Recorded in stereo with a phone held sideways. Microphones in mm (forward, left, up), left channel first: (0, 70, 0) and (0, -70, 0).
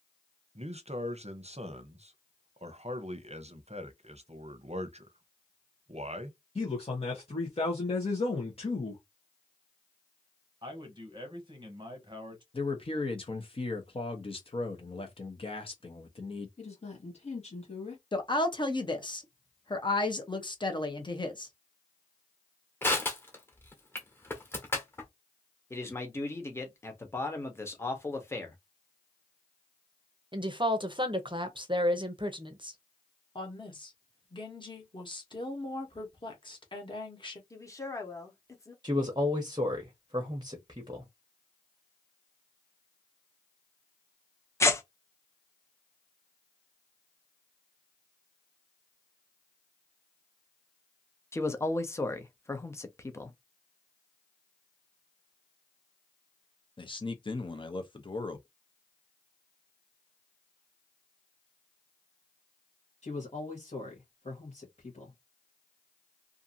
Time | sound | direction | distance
0.6 | a man speaking | 50° right (ahead or behind) | 0.6 m
6.5 | a man speaking | 45° left (ahead or behind) | 0.9 m
10.6 | a man speaking | 35° right (ahead or behind) | 1.1 m
12.5 | a man speaking | 40° left (ahead or behind) | 0.8 m
16.6 | a woman speaking | 50° left (ahead or behind) | 1.6 m
18.1 | a woman speaking | 35° left (ahead or behind) | 0.8 m
22.8 | crushing | 15° left (ahead or behind) | 1.0 m
25.7 | a man speaking | 20° left (ahead or behind) | 1.0 m
30.3 | a woman speaking | 35° right (ahead or behind) | 0.6 m
33.4 | a woman speaking | 35° left (ahead or behind) | 1.1 m
37.5 | a woman speaking | 20° left (ahead or behind) | 1.0 m
38.8 | a man speaking | 30° right (ahead or behind) | 0.8 m
44.6 | tearing paper | 20° left (ahead or behind) | 0.6 m
51.3 | a man speaking | 20° left (ahead or behind) | 0.5 m
56.8 | a man speaking | 35° left (ahead or behind) | 0.7 m
63.0 | a man speaking | 55° left (ahead or behind) | 1.1 m